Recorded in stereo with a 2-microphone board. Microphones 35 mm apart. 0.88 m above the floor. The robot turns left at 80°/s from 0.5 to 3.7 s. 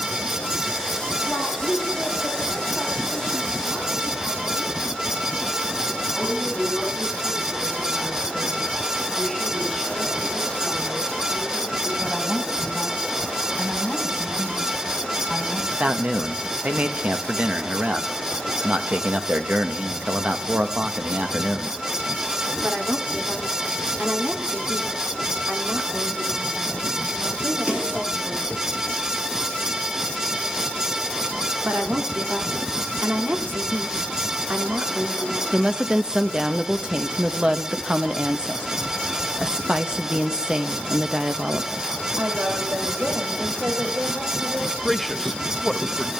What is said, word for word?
About noon, they made camp for dinner and a rest, not taking up their journey until about four o'clock in the afternoon. But I won't give up, and I won't give you. I'm not going to give up. But I won't give up, and I won't give you. I'm not going to give up. There must have been some damnable taint in the blood of the common ancestor, a spice of the insane and the diabolical. Gracious, what a pretty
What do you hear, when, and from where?
1.3 s a woman speaking: 150° left, 6 m; by 4.8 s 45° right, 6 m
6.1 s a woman speaking: 10° left (ahead or behind), 9 m
12.0 s a woman speaking: 5° right (ahead or behind), 6 m
15.7 s a man speaking: 45° right (ahead or behind), 1.2 m
22.6 s a woman speaking: 30° right (ahead or behind), 3 m
27.7 s a snare drum: 30° right (ahead or behind), 9.5 m
31.6 s a woman speaking: 70° right (ahead or behind), 2 m
35.5 s a woman speaking: 25° right (ahead or behind), 0.9 m
42.2 s a woman speaking: 65° right (ahead or behind), 3 m
44.8 s a man speaking: 5° left (ahead or behind), 0.5 m